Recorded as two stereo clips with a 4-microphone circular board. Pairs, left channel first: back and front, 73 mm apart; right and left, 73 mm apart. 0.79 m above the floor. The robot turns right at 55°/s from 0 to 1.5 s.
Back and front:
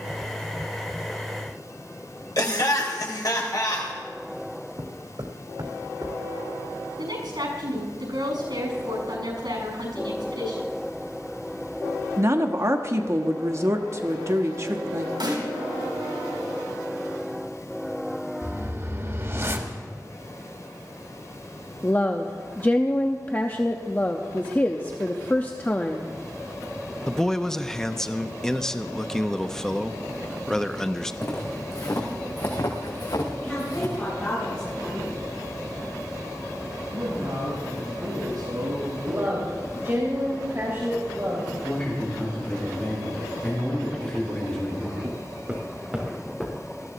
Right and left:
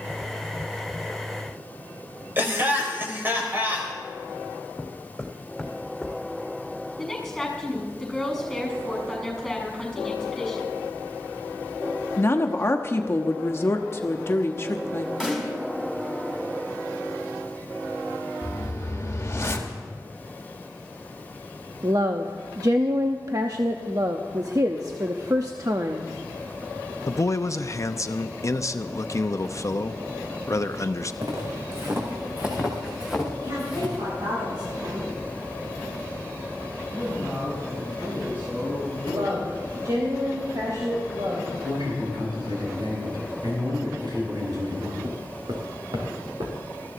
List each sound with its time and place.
2.4 s laughter: 150° left, 4 m
4.8 s footsteps: 15° right, 3 m; by 6.2 s 5° left, 3 m
7.0 s a woman speaking: straight ahead, 6 m
12.2 s a woman speaking: 40° right, 1.2 m
15.2 s a snare drum: 5° left, 5 m
18.4 s a whoosh: 40° right, 1.5 m
21.8 s a woman speaking: 120° left, 0.8 m
27.1 s a man speaking: 100° right, 0.7 m
31.2 s footsteps: 130° left, 3.5 m; by 34.0 s 175° right, 5.5 m
33.4 s a woman speaking: 105° left, 7 m
36.9 s a man speaking: 25° left, 8.5 m
39.0 s a woman speaking: 55° left, 4 m
41.6 s a man speaking: 105° left, 8.5 m
45.0 s footsteps: 70° left, 4.5 m; by 46.6 s 95° left, 3.5 m